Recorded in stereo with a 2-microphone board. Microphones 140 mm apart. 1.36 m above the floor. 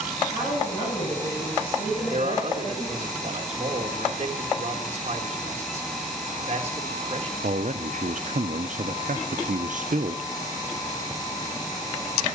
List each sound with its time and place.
0.3 s a woman speaking: 40° left (ahead or behind), 8 m; by 3.1 s 50° left (ahead or behind), 6 m
2.1 s a man speaking: 50° right (ahead or behind), 2 m
7.4 s a man speaking: 65° right (ahead or behind), 0.5 m